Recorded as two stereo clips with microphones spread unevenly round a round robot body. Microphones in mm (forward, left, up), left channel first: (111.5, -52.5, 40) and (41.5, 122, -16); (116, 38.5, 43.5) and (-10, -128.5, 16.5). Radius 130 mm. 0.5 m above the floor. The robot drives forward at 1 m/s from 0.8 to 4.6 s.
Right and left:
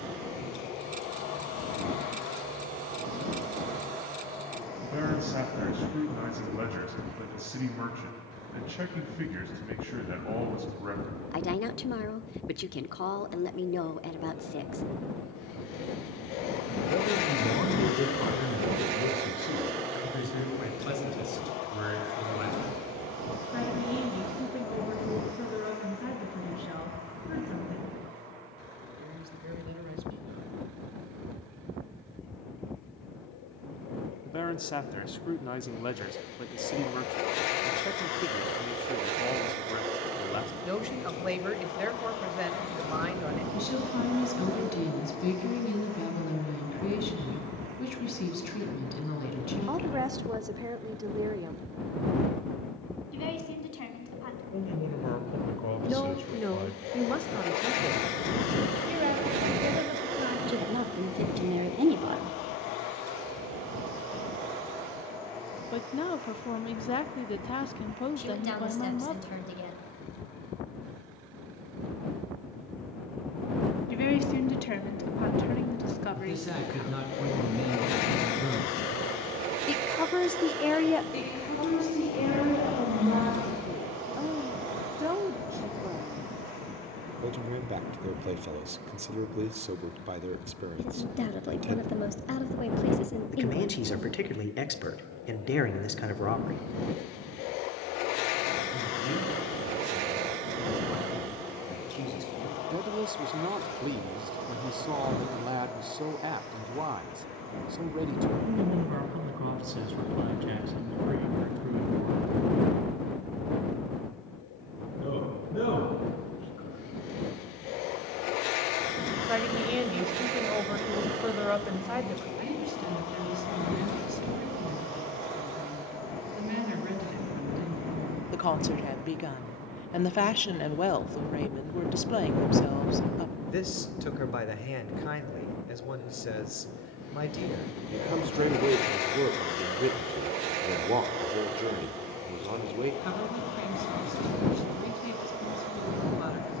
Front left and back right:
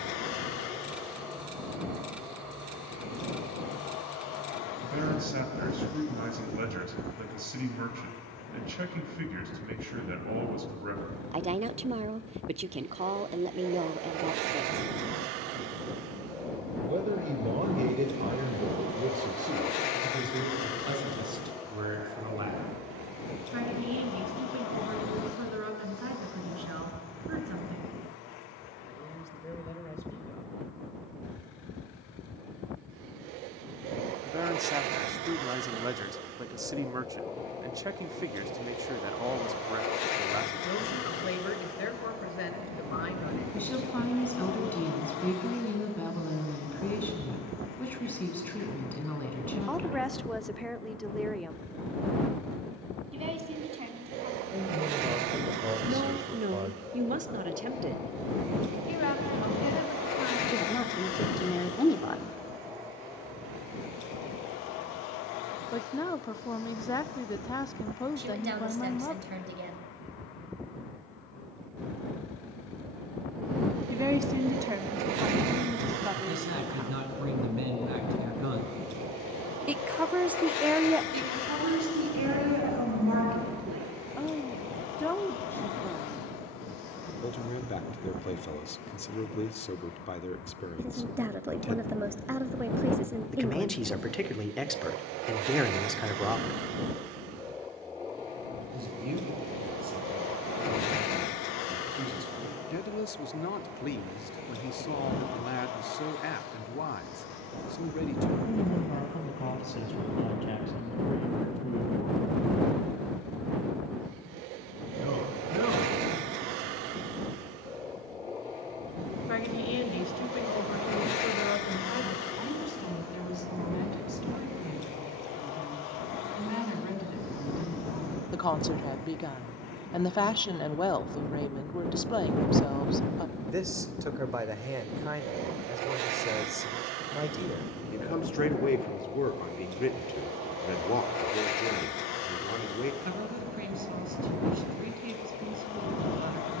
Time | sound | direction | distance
4.8 | a man speaking | 175° right | 3.5 m
11.3 | a woman speaking | 105° right | 0.8 m
16.8 | a man speaking | 85° right | 2.5 m
19.9 | a man speaking | 60° right | 6.5 m
23.5 | a woman speaking | 125° right | 6 m
28.9 | a man speaking | 135° left | 3 m
34.2 | a man speaking | 140° right | 0.8 m
40.6 | a man speaking | 35° left | 2.5 m
43.5 | a woman speaking | 30° right | 5.5 m
49.7 | a woman speaking | 150° left | 1.0 m
53.1 | a woman speaking | 70° right | 4.5 m
54.5 | a man speaking | 60° right | 3 m
55.9 | a woman speaking | 165° right | 1.0 m
58.9 | a woman speaking | 80° left | 3.5 m
60.5 | a woman speaking | 125° left | 1.3 m
65.7 | a woman speaking | 10° right | 0.7 m
68.2 | a woman speaking | 95° right | 3 m
73.9 | a woman speaking | 75° right | 1.5 m
76.2 | a man speaking | 160° right | 5 m
79.7 | a woman speaking | 175° left | 0.7 m
81.1 | a woman speaking | 135° right | 8.5 m
84.2 | a woman speaking | 140° left | 0.8 m
87.2 | a man speaking | 115° left | 1.1 m
90.8 | a woman speaking | 105° right | 0.9 m
93.3 | a man speaking | 40° right | 1.8 m
98.7 | a man speaking | 85° right | 6.5 m
102.7 | a man speaking | 85° left | 0.9 m
108.4 | a man speaking | 120° left | 3.5 m
115.0 | a man speaking | 135° right | 7 m
119.3 | a woman speaking | 35° left | 2.5 m
122.4 | a woman speaking | 80° left | 3.5 m
128.3 | a woman speaking | 15° right | 0.9 m
133.4 | a man speaking | 55° right | 1.7 m
137.9 | a man speaking | 100° left | 1.7 m
143.0 | a woman speaking | 80° right | 4.5 m